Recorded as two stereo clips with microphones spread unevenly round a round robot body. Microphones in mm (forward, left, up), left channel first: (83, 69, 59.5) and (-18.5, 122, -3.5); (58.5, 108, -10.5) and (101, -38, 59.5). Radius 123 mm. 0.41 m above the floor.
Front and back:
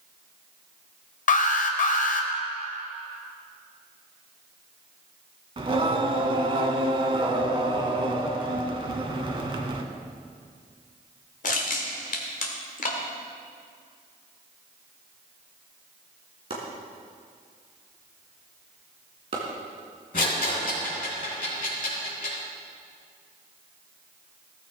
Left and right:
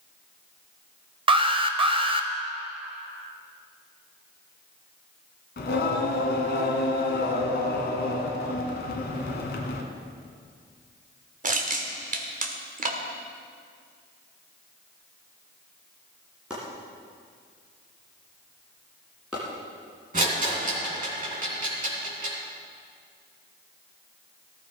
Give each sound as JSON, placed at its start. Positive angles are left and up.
{"t": 1.3, "sound": "an alarm", "azimuth_deg": -5, "distance_m": 1.2}
{"t": 5.6, "sound": "singing", "azimuth_deg": 110, "distance_m": 1.7}
{"t": 11.4, "sound": "crushing", "azimuth_deg": -30, "distance_m": 1.7}
{"t": 16.5, "sound": "chopping", "azimuth_deg": -165, "distance_m": 2.0}
{"t": 20.1, "sound": "a rattle", "azimuth_deg": -35, "distance_m": 3.5}